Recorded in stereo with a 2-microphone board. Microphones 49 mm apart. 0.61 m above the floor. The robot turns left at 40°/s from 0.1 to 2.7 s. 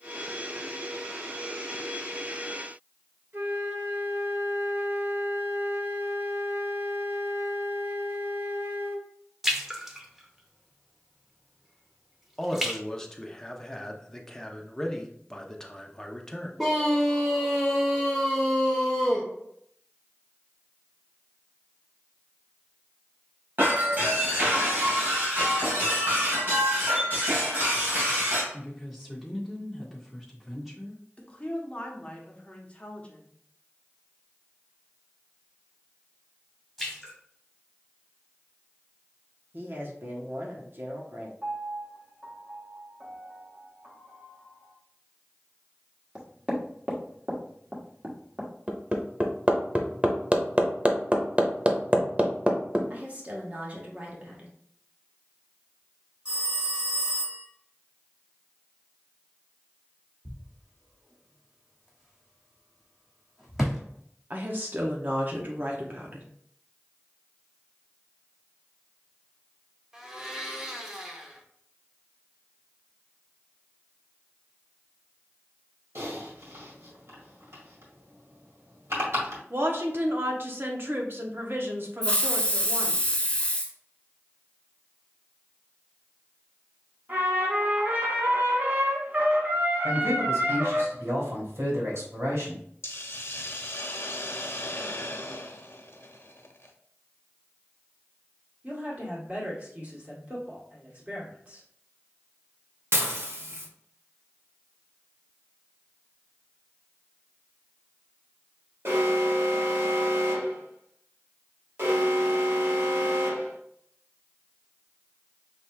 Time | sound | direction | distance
3.3 | a flute | 50° right (ahead or behind) | 1.1 m
9.4 | a splash | 5° right (ahead or behind) | 0.8 m
12.4 | a man speaking | 10° left (ahead or behind) | 0.6 m
16.6 | a scream | centre (ahead or behind) | 0.8 m
23.6 | breaking glass | 45° right (ahead or behind) | 2.0 m
28.5 | a woman speaking | 10° right (ahead or behind) | 1.7 m
31.2 | a woman speaking | 25° left (ahead or behind) | 1.0 m
36.8 | a splash | 5° right (ahead or behind) | 2.5 m
39.5 | a man speaking | 45° right (ahead or behind) | 1.1 m
41.4 | a piano | 30° right (ahead or behind) | 1.1 m
46.1 | knocking | 25° right (ahead or behind) | 1.2 m
48.7 | hammering | 30° right (ahead or behind) | 0.8 m
52.9 | a woman speaking | 30° right (ahead or behind) | 1.1 m
56.2 | a phone ringing | 15° right (ahead or behind) | 2.0 m
60.2 | a thud | 10° right (ahead or behind) | 1.4 m
64.3 | a woman speaking | 45° right (ahead or behind) | 0.7 m
69.9 | a blender | 10° right (ahead or behind) | 0.8 m
76.0 | typing on a keyboard | 70° right (ahead or behind) | 1.9 m
79.5 | a woman speaking | 50° right (ahead or behind) | 0.9 m
82.0 | a hiss | 20° left (ahead or behind) | 1.3 m
87.1 | a trumpet | 40° right (ahead or behind) | 1.2 m
89.8 | a man speaking | 65° right (ahead or behind) | 2.5 m
92.8 | a hiss | 60° left (ahead or behind) | 0.7 m
98.6 | a woman speaking | 35° right (ahead or behind) | 1.9 m
102.9 | dishes clattering | 60° right (ahead or behind) | 1.2 m
108.8 | an alarm | 55° right (ahead or behind) | 2.5 m